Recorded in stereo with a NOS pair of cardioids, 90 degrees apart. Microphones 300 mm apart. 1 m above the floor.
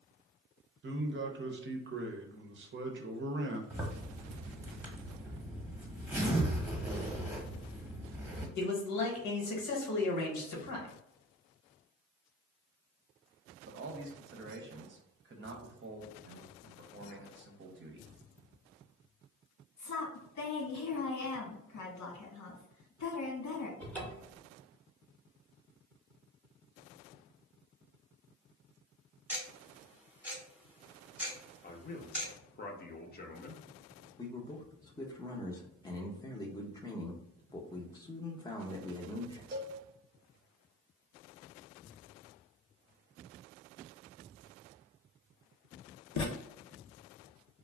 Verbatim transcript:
Soon got to a steep grade when the sledge overran. It was like a successfully arranged surprise. But all these considerations could not withhold him from performing a simple duty. Stop bang, here I am, cried Blockhead Hans. Better and better. Really? Cried the old gentleman. We were both swift runners and in fairly good training, but we soon found that we had no chance.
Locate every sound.
0.8 s a man speaking: 40° right, 0.7 m
3.7 s a zipper: 10° right, 1.1 m
8.6 s a man speaking: 65° left, 1.2 m
13.7 s a man speaking: 40° right, 0.8 m
19.8 s a woman speaking: 70° left, 1.3 m
23.8 s a cupboard door: 5° left, 0.8 m
29.3 s ticking: 5° right, 0.8 m
31.6 s a man speaking: 30° left, 0.7 m
34.2 s a man speaking: 15° left, 0.7 m
39.5 s a cowbell: 30° right, 0.5 m
46.2 s writing: 65° left, 0.8 m